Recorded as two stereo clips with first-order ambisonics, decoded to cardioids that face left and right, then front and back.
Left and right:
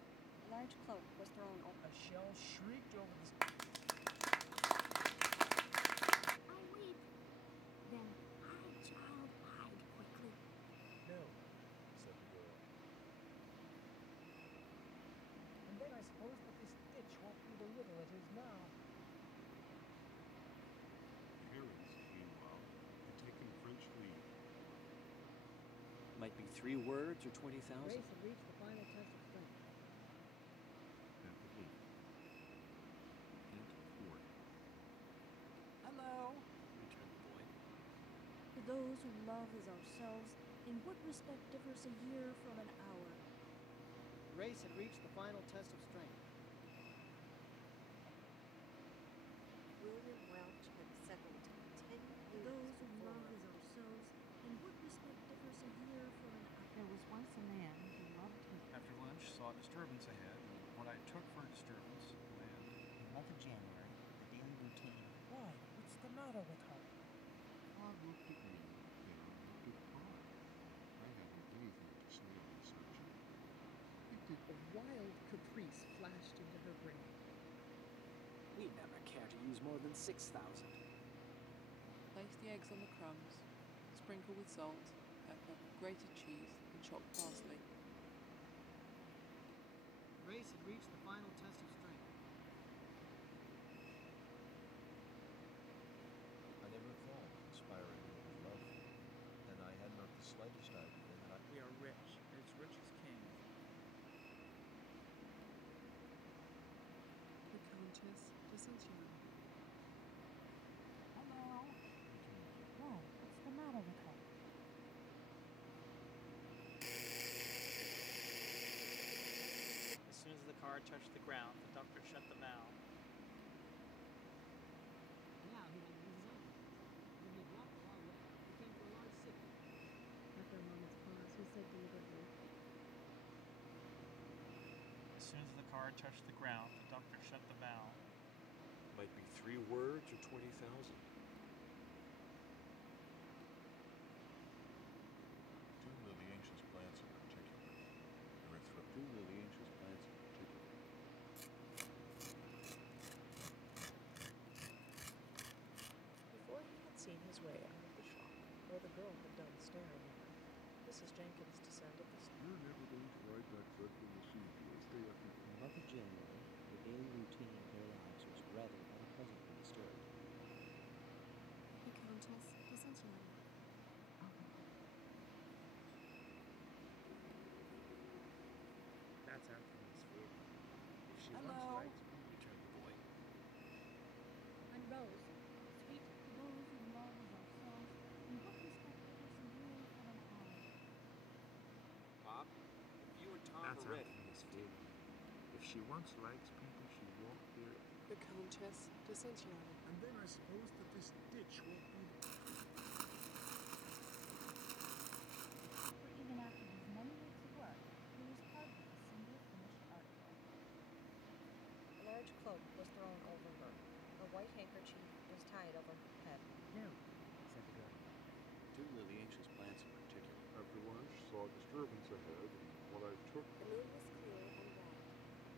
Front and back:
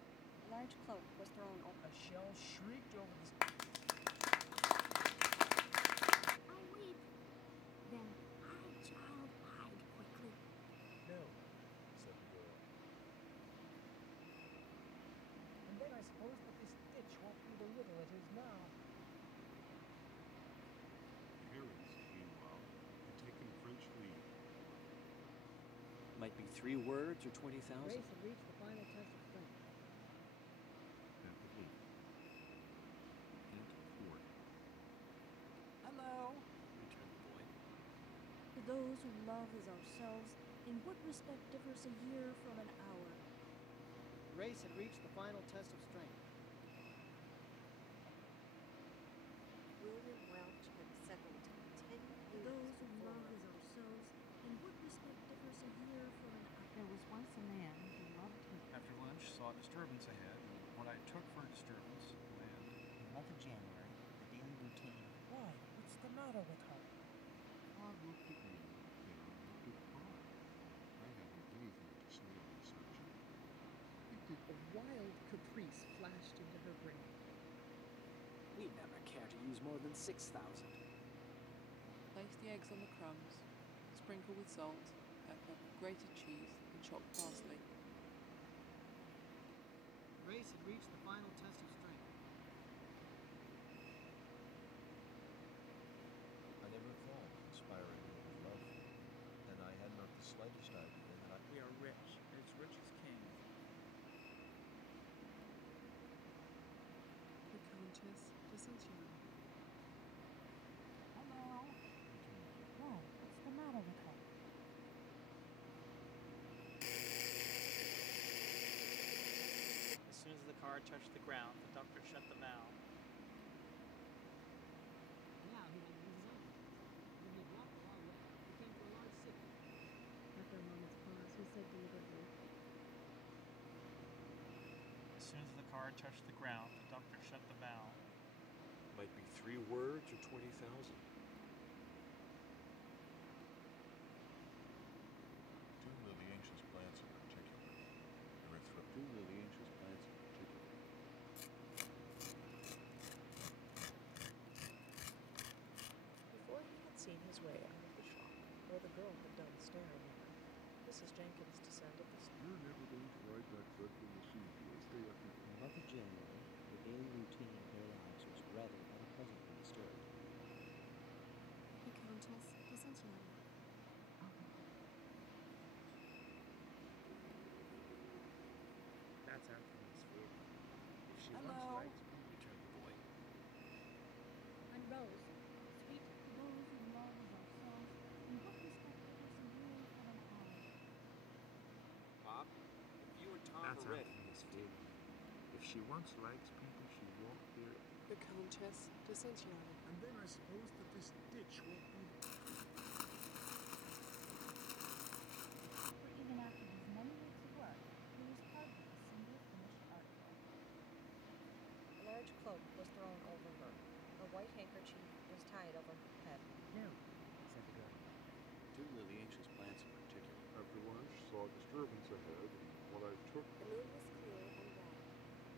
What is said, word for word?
A large cloak was thrown open. A shell shrieked over the... I weep. Then hide, child, hide quickly. No, said the girl. And then I suppose that this ditch won't be the riddle it is now. The Harrods, meanwhile, had taken French leave. Might be three words or twenty thousand. Grace had reached the final test of strength. And the heat. And Ford. Hello, returned the boy. For those who love as ourselves, in what respect differs a year from an hour? Grace had reached the final test of strength. William Welch had settled ten years. Those who love as ourselves, in what respect differs a year from an hour? There was once a man who loved me. After lunch, saw a disturbance ahead, and what I took for a disturbance, and... In the month of January, the daily routine. Why? What's the matter with her? God looked at me, and I looked at her. I hadn't anything to say on the subject. A wild caprice flashed into her brain. We never care to use more than six thousand. Place the eggs on the crumbs, sprinkle with salt, pepper, grated cheese, and chopped parsley. Grace had reached the final test of strength. I never thought of inspiring you with love, and I had not the slightest idea that I... We are rich, as rich as kings. The Countess de Saint-Jean. Hello. Why? What's the matter with her? As soon as the car touched the ground, the doctor shut the valve. Now he had his own. When he walked along with it, he came to a large city. After a moment's pause, he said deliberately. As soon as the car touched the ground, the doctor shut the valve. Might be three words or twenty thousand. Two liliaceous plants in particular. Erythra. Two liliaceous plants in particular. Before he had seen his way out of the shop, or the girl had done staring at him, Missus Jenkins descended the stairs. You're never going to ride that dreadful machine. You'll stay up here. In the month of January, the daily routine of their lives was rather unpleasantly disturbed. The Countess de Saint-Jean. That's Anthony's food. If she Hello. wants right to be, returned the boy. And Rose, sweet Rose who love as ourselves, in what respect differs a year from an hour? Pop, if you and Tom That's are ready. Anthony's food. If she once likes people, she walked there. The Countess de Saint-Jean. And then I suppose that this ditch won't be... For even after these many weeks of work, there was hardly a single finished article. A large cloak was thrown over her. A white handkerchief was tied over her head. No, said the girl. Two liliaceous plants in particular. After lunch, saw a disturbance ahead, and what I took... The moon was clear and bright.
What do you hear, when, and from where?
0.4 s a woman speaking: 75° left
1.8 s a woman speaking: 65° right
3.4 s a clap: 15° right
6.5 s a woman speaking: 70° left
11.1 s a man speaking: 50° right
15.7 s a man speaking: 160° left
21.4 s a man speaking: 110° left
26.2 s a man speaking: 35° left
27.8 s a man speaking: 60° left
31.2 s a man speaking: 20° left
35.8 s a man speaking: 135° right
38.6 s a woman speaking: 160° right
44.3 s a man speaking: 60° left
49.8 s a woman speaking: 130° right
52.3 s a woman speaking: 30° right
56.8 s a woman speaking: 55° right
58.7 s a man speaking: 30° left
63.0 s a man speaking: 80° left
65.3 s a woman speaking: 170° left
67.8 s a man speaking: 95° right
74.5 s a woman speaking: 140° left
78.6 s a man speaking: 80° right
82.2 s a woman speaking: 160° right
87.1 s a clunk: 125° left
90.2 s a man speaking: straight behind
96.6 s a man speaking: 25° left
101.5 s a woman speaking: 10° right
107.5 s a woman speaking: 100° right
111.2 s a man speaking: 110° left
112.8 s a woman speaking: 145° right
116.8 s a buzzer: 10° left
120.1 s a man speaking: 140° left
125.3 s a man speaking: 160° right
130.4 s a woman speaking: 50° left
135.1 s a man speaking: 100° right
138.9 s a man speaking: 70° left
145.8 s a man speaking: 15° left
148.9 s a man speaking: 140° left
151.4 s tearing paper: straight ahead
156.3 s a woman speaking: 175° right
162.4 s a man speaking: 125° left
165.4 s a man speaking: 45° right
171.8 s a woman speaking: 65° left
174.2 s a running tap: 125° left
179.3 s a man speaking: 155° right
181.3 s a man speaking: 110° right
184.7 s a woman speaking: 40° right
186.3 s a woman speaking: 175° right
192.2 s a man speaking: 25° left
193.6 s a man speaking: 35° left
198.1 s a woman speaking: 10° left
199.9 s a man speaking: 110° right
202.2 s crumpling: 45° right
206.0 s a woman speaking: straight behind
212.0 s a woman speaking: 115° left
216.7 s a man speaking: 160° left
218.7 s a man speaking: 105° right
220.5 s a man speaking: 150° right
223.6 s a woman speaking: 105° left